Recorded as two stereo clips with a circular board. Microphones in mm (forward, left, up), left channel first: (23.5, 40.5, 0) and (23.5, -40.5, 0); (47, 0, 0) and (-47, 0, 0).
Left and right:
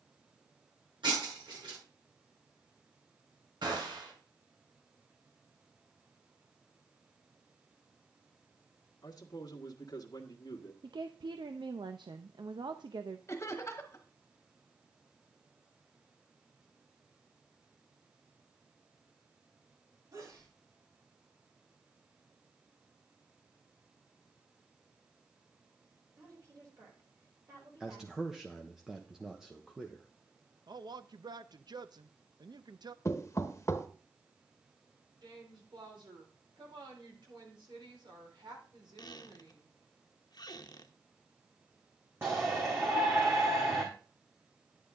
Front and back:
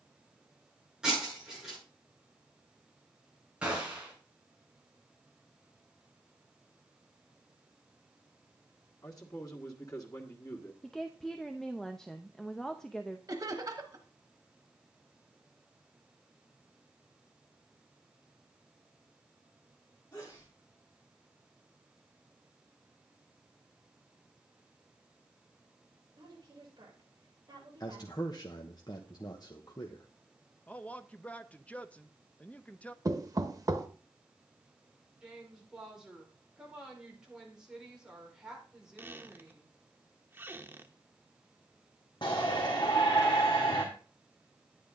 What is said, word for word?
I suppose it was because Wendy knew that... He gave Peter and me luncheon and was altogether... As to her shyness, that was not so clear. I'll walk you back to Judson, and you can tell... James Blauser, come on, you Twin Cities, our hat is in the ring.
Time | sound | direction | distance
1.0 | breaking glass | 95° right | 9 m
3.6 | a gunshot | 100° right | 4 m
9.0 | a man speaking | 50° left | 1.6 m
10.8 | a woman speaking | 85° right | 0.7 m
13.3 | laughter | 140° left | 1.2 m
20.1 | a sneeze | 55° right | 8.5 m
26.2 | a woman speaking | 135° right | 4 m
27.8 | a man speaking | 10° right | 1.1 m
30.7 | a man speaking | 75° right | 0.8 m
33.0 | knocking | 140° left | 1.1 m
35.2 | a woman speaking | 95° right | 4 m
39.0 | a squeak | 115° left | 0.9 m
42.2 | a shout | 35° right | 2 m